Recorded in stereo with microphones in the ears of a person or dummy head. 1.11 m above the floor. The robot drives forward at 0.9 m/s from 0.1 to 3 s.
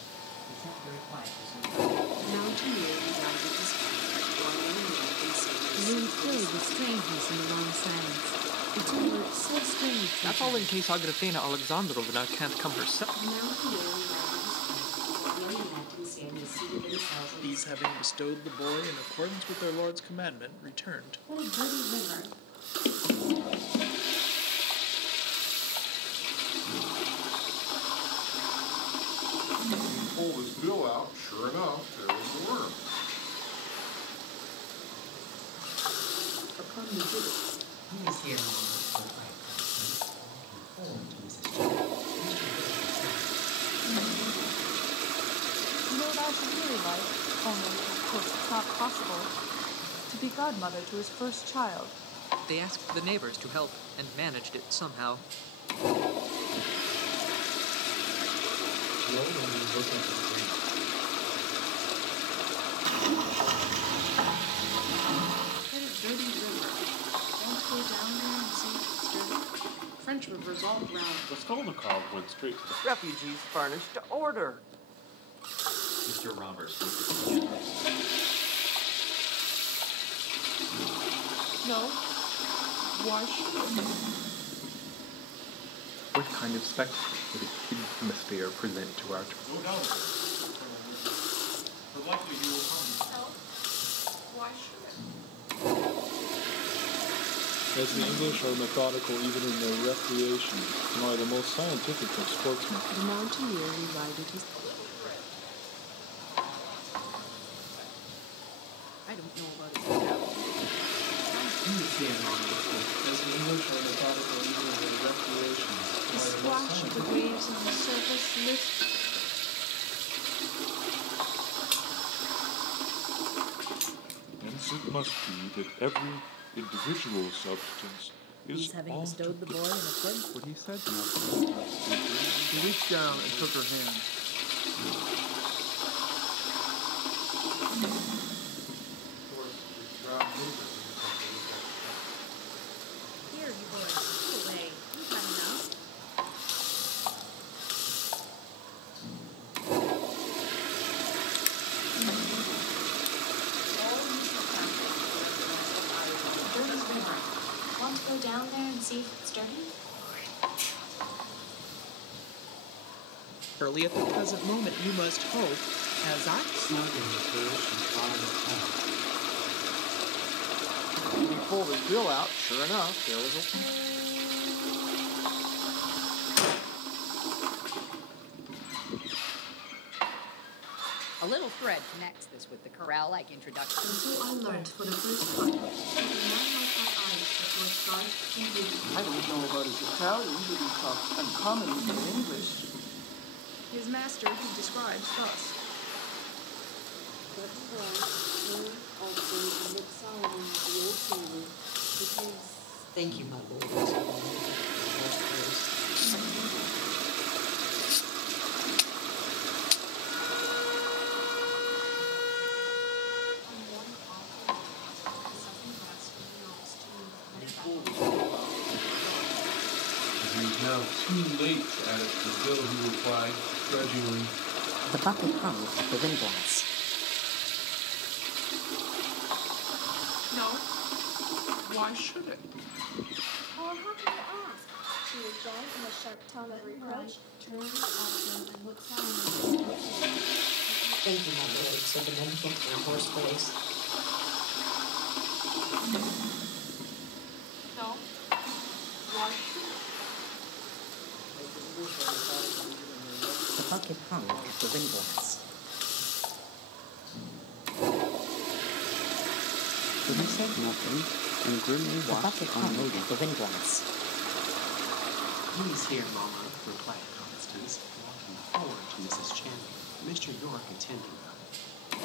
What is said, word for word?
It's not very quiet, is it? Mountaineering down the district, while many American sailors... The room filled with strangeness in the long silence. The two were so strange. That's all in case Agrafena Alexandrovna can't come herself. These, having bestowed the boy in accordance with their lord's commandment, returned. What a dirty river. He pulled his bill out, sure enough, there was the worm. Upon the visit, who is here now? You know what I should really like, only, of course, it's not possible, to be godmother to his first child. They asked the neighbors to help and managed it somehow. Well, when you look at the ring. What a dirty river. Want to go down there and see if it's dirty? French rivers all around. Raskolnikov went straight to the... Refugees furnished to order. Mister Roberts looked at the No. Why should What kind of spectacle would a hemisphere present to our tour? Go down. But likely you will come. No. Why should it? As the English are methodical even in their recreations, and are the most scientific of sportsmen. The mountaineer revived his... I don't know about it. You see, as the English are methodical even in their recreations. The splash of the waves on the surface lift. Hence it must be that every individual substance is He's having bestowed the boy in a friend. What he said to us. He reached down and took her hand. Here, you boys, go away. You've had enough. Want to go down there and see if it's dirty? Early at the present moment, you must hope, as I snug in the fish and find the town. When he pulled his bill out, sure enough, there was a... A little thread connects this with the corral-like introduction. And so I learned for the first time that a man like my eyes that was dark and beautiful. I don't know about his Italian, but he talks uncommonly in English. His master he describes thus. But her also met Solomon the old sailor, because... Thank you, my lord. It is now too late to add it to the bill, he replied, grudgingly. The bucket hung at the windlass. No. Why should it? Oh, how can you ask? She replied in a sharp tone of reproach, turned at them and looked solemnly. Thank you, my lord, said the mendicant in a hoarse voice. No. Why should it? The bucket hung at the windlass. But he said nothing, and grimly watched the unloading the windlass. He's here, Mama, replied Constance, walking forward to Missus Chandler. Mister York attending her.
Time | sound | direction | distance
0.5 | a man speaking | 5° left (ahead or behind) | 8.5 m
2.2 | a woman speaking | 60° left (ahead or behind) | 1.7 m
5.8 | a woman speaking | 40° right (ahead or behind) | 0.7 m
10.2 | a man speaking | 15° left (ahead or behind) | 0.8 m
13.2 | a woman speaking | 80° left | 7 m
17.4 | a man speaking | 40° left (ahead or behind) | 0.9 m
21.3 | a woman speaking | 10° right (ahead or behind) | 7 m
22.9 | knocking | 80° left | 1.6 m
29.8 | a man speaking | 60° left (ahead or behind) | 5 m
36.6 | a woman speaking | 10° right (ahead or behind) | 3 m
37.9 | a woman speaking | 45° right (ahead or behind) | 5.5 m
45.9 | a woman speaking | 10° left (ahead or behind) | 1.2 m
52.5 | a man speaking | 75° right (ahead or behind) | 0.7 m
59.1 | a man speaking | 65° left (ahead or behind) | 5 m
62.9 | a sliding door | 45° right (ahead or behind) | 2.5 m
65.7 | a woman speaking | 50° right (ahead or behind) | 2.5 m
71.3 | a man speaking | 40° left (ahead or behind) | 1.5 m
72.8 | a woman speaking | 20° right (ahead or behind) | 0.9 m
76.1 | a man speaking | 5° left (ahead or behind) | 8 m
81.6 | a woman speaking | 25° left (ahead or behind) | 1.7 m
86.2 | a man speaking | centre (ahead or behind) | 1.2 m
89.5 | a man speaking | 50° left (ahead or behind) | 6.5 m
93.1 | a woman speaking | 60° left (ahead or behind) | 6 m
97.8 | a man speaking | 25° left (ahead or behind) | 0.9 m
102.9 | a woman speaking | 20° right (ahead or behind) | 0.7 m
104.5 | a woman speaking | 75° left (ahead or behind) | 4.5 m
109.1 | a woman speaking | 55° left (ahead or behind) | 0.8 m
111.6 | a woman speaking | 10° left (ahead or behind) | 9 m
113.0 | a man speaking | 80° left | 5.5 m
116.1 | a woman speaking | 50° left (ahead or behind) | 2.5 m
118.8 | a bell | 60° right (ahead or behind) | 0.7 m
121.7 | a crack | 5° left (ahead or behind) | 4 m
124.4 | a man speaking | 30° left (ahead or behind) | 1.0 m
128.5 | a man speaking | 65° right (ahead or behind) | 0.6 m
130.3 | a man speaking | 20° left (ahead or behind) | 0.7 m
132.5 | a man speaking | 75° right (ahead or behind) | 0.8 m
139.1 | a man speaking | 55° left (ahead or behind) | 3.5 m
143.3 | a woman speaking | 45° right (ahead or behind) | 1.5 m
144.9 | a ringtone | 50° left (ahead or behind) | 0.9 m
151.3 | crushing | 35° left (ahead or behind) | 1.2 m
153.8 | a woman speaking | 70° left (ahead or behind) | 7 m
156.3 | a woman speaking | 75° left (ahead or behind) | 4.5 m
159.8 | throat clearing | 40° left (ahead or behind) | 6 m
163.6 | a woman speaking | 55° left (ahead or behind) | 0.8 m
166.5 | a man speaking | 45° left (ahead or behind) | 9 m
171.2 | a man speaking | 20° left (ahead or behind) | 1.0 m
173.5 | a guitar | 70° left (ahead or behind) | 6 m
176.4 | a gunshot | 60° left (ahead or behind) | 0.9 m
181.2 | a woman speaking | 55° left (ahead or behind) | 0.8 m
183.8 | a woman speaking | 85° right | 5 m
188.9 | a woman speaking | 10° left (ahead or behind) | 2 m
193.7 | a woman speaking | 70° right (ahead or behind) | 1.0 m
197.4 | a woman speaking | 55° right (ahead or behind) | 2.5 m
202.9 | a woman speaking | 85° left | 3.5 m
206.0 | tearing paper | 50° left (ahead or behind) | 0.9 m
210.0 | a violin | 70° left (ahead or behind) | 5 m
213.4 | a woman speaking | 80° left | 6 m
217.3 | a man speaking | 70° left (ahead or behind) | 2.5 m
220.2 | a man speaking | 65° left (ahead or behind) | 6 m
224.9 | a man speaking | 10° right (ahead or behind) | 0.9 m
230.3 | a woman speaking | 80° left | 1.9 m
233.6 | a woman speaking | 30° right (ahead or behind) | 1.8 m
236.5 | a woman speaking | 40° left (ahead or behind) | 8 m
241.1 | a woman speaking | 70° left (ahead or behind) | 4 m
247.7 | a woman speaking | 5° left (ahead or behind) | 3.5 m
251.3 | a man speaking | 15° left (ahead or behind) | 1.9 m
253.5 | a man speaking | 55° right (ahead or behind) | 1.3 m
260.1 | a man speaking | 45° left (ahead or behind) | 0.7 m
262.0 | a man speaking | 30° left (ahead or behind) | 0.8 m
265.5 | a woman speaking | 75° left (ahead or behind) | 1.8 m